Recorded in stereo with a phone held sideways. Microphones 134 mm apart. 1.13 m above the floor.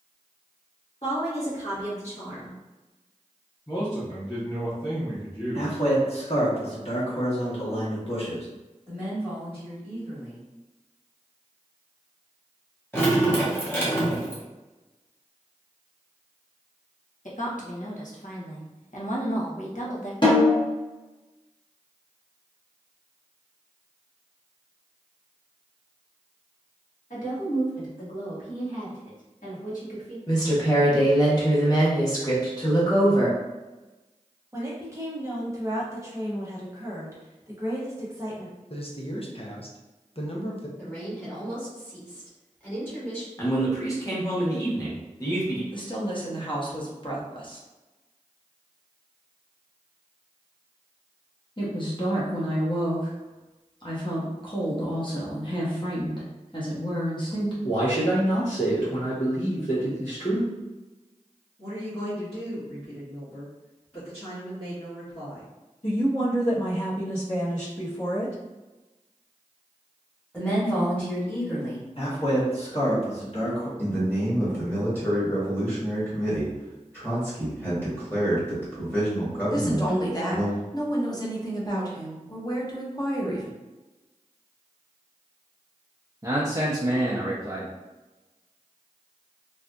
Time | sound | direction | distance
1.0 | a woman speaking | 55° left (ahead or behind) | 1.6 m
3.7 | a man speaking | 30° left (ahead or behind) | 0.9 m
5.5 | a man speaking | 50° left (ahead or behind) | 1.2 m
8.9 | a woman speaking | 45° left (ahead or behind) | 1.9 m
12.9 | dripping | 15° left (ahead or behind) | 1.7 m
17.2 | a woman speaking | 70° left (ahead or behind) | 0.8 m
20.2 | a snare drum | 35° left (ahead or behind) | 1.2 m
27.1 | a woman speaking | 75° left (ahead or behind) | 1.6 m
30.3 | a woman speaking | 30° left (ahead or behind) | 1.4 m
34.5 | a woman speaking | 20° right (ahead or behind) | 1.0 m
38.7 | a man speaking | 45° left (ahead or behind) | 0.6 m
40.8 | a woman speaking | 15° left (ahead or behind) | 1.9 m
43.4 | a man speaking | 25° left (ahead or behind) | 1.2 m
45.7 | a woman speaking | 40° left (ahead or behind) | 0.9 m
51.6 | a woman speaking | 35° left (ahead or behind) | 0.8 m
57.6 | a man speaking | 65° left (ahead or behind) | 1.9 m
61.6 | a woman speaking | 45° left (ahead or behind) | 1.5 m
65.8 | a woman speaking | 75° left (ahead or behind) | 1.2 m
70.3 | a woman speaking | 10° left (ahead or behind) | 1.3 m
72.0 | a man speaking | 50° left (ahead or behind) | 1.3 m
73.8 | a man speaking | 15° left (ahead or behind) | 1.3 m
79.5 | a woman speaking | 30° left (ahead or behind) | 0.8 m
86.2 | a man speaking | 25° right (ahead or behind) | 0.6 m